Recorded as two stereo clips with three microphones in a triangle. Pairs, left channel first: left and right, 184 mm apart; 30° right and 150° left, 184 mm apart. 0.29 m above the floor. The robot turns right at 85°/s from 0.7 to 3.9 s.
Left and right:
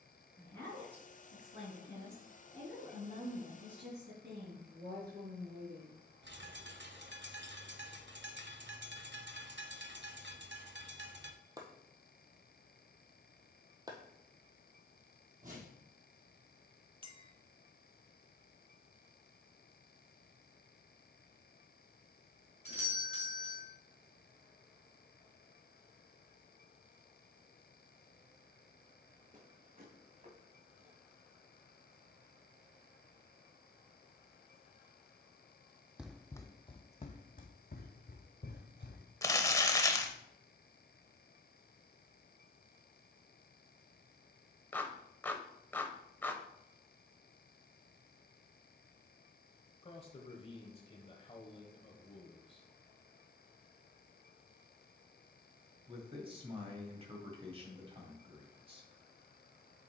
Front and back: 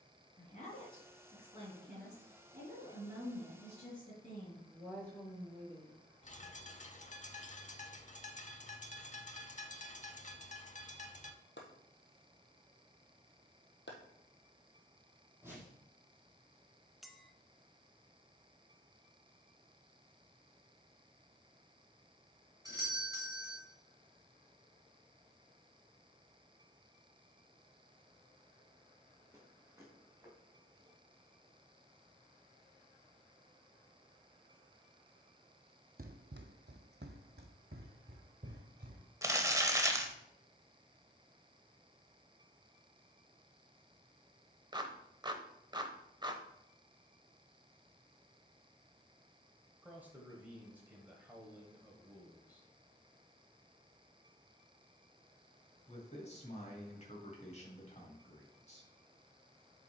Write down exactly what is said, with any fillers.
Yes, exclaimed the chemist. A little ammonia is just the thing. Right on the money. Across the ravines came the howling of wolves. With this, my interpretation of the time periods.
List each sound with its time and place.
0.4 s a woman speaking: 15° left, 4 m; by 4.6 s 75° right, 4 m
4.7 s a woman speaking: 110° right, 3.5 m
6.2 s a bird: 80° right, 0.6 m
11.6 s chopping: 20° right, 1.5 m
15.4 s a whoosh: 135° right, 2 m
17.0 s a clink: 120° right, 0.7 m
22.6 s a doorbell: 95° left, 2.0 m
29.3 s footsteps: 135° right, 4 m
36.0 s running footsteps: 175° right, 0.6 m; by 39.1 s 110° left, 2.0 m
39.2 s crumpling: 120° left, 0.8 m
44.7 s a clap: 150° left, 0.7 m
49.8 s a man speaking: 80° left, 1.0 m
55.9 s a man speaking: 50° right, 1.9 m